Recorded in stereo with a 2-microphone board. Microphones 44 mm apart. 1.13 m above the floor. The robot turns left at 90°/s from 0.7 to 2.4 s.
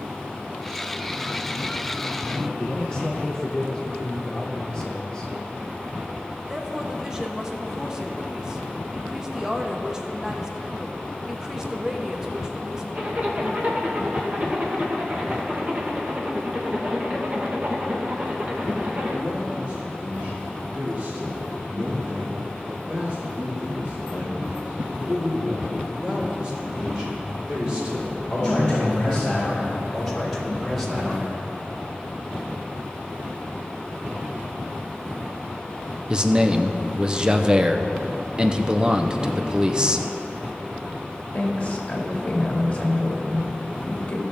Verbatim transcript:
Therefore the vision must perforce increase. Increase the ardor which from that is kindled. Increase the radiance which from this There is still. I'll try to impress that. I'll try to impress that. His name was Javert, and he belonged to the police. Thanks, everything that was important.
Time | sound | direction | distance
2.6 | a man speaking | 20° left (ahead or behind) | 0.8 m
6.5 | a woman speaking | 15° right (ahead or behind) | 1.1 m
12.9 | a zipper | 35° right (ahead or behind) | 1.3 m
19.1 | a man speaking | 40° right (ahead or behind) | 2 m
25.9 | a man speaking | 20° right (ahead or behind) | 3.5 m
28.3 | a man speaking | 5° right (ahead or behind) | 4 m
29.9 | a man speaking | centre (ahead or behind) | 3 m
36.1 | a man speaking | 20° right (ahead or behind) | 0.6 m
41.3 | a woman speaking | 35° left (ahead or behind) | 1.9 m